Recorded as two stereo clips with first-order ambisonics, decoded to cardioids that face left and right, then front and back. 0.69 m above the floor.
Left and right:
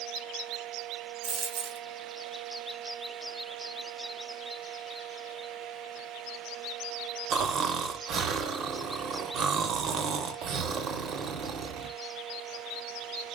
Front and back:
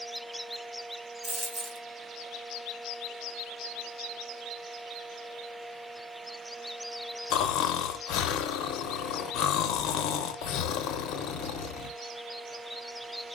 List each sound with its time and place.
1.2 s a dropped coin: 110° right, 0.8 m
7.3 s snoring: 35° right, 0.5 m